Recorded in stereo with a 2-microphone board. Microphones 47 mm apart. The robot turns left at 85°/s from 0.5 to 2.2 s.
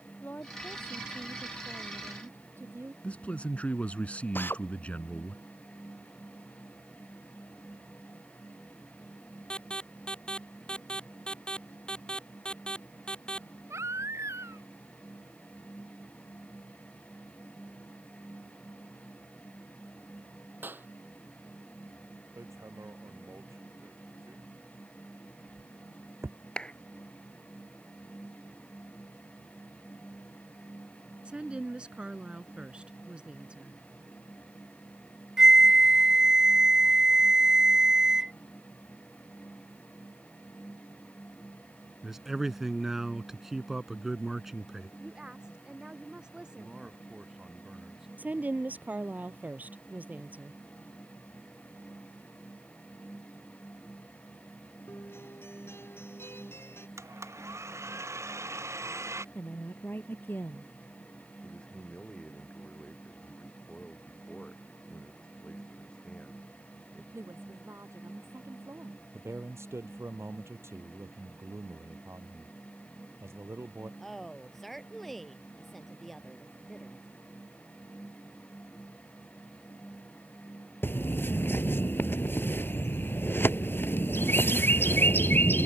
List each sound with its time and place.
0.2 s a woman speaking: 40° left; by 2.9 s 105° right
3.0 s a man speaking: 30° left (ahead or behind)
4.3 s a drill: 45° left (ahead or behind)
9.5 s an alarm: 20° left (ahead or behind)
13.7 s a baby crying: 85° right
20.6 s a clap: 45° right (ahead or behind)
22.4 s hammering: 75° right (ahead or behind)
26.6 s a clap: 20° left (ahead or behind)
31.2 s a woman speaking: 20° right (ahead or behind)
35.4 s a flute: 10° right (ahead or behind)
42.0 s a man speaking: 10° right (ahead or behind)
45.0 s a woman speaking: 15° right (ahead or behind)
46.6 s a man speaking: 15° right (ahead or behind)
48.2 s a woman speaking: 35° right (ahead or behind)
54.9 s a guitar: 60° left (ahead or behind)
57.0 s a blender: 90° right
59.4 s a woman speaking: 40° left (ahead or behind)
61.4 s a man speaking: 15° left (ahead or behind)
67.1 s a woman speaking: 80° right
69.1 s a man speaking: 70° right (ahead or behind)
74.0 s a woman speaking: centre (ahead or behind)
80.8 s a bird: 55° left (ahead or behind)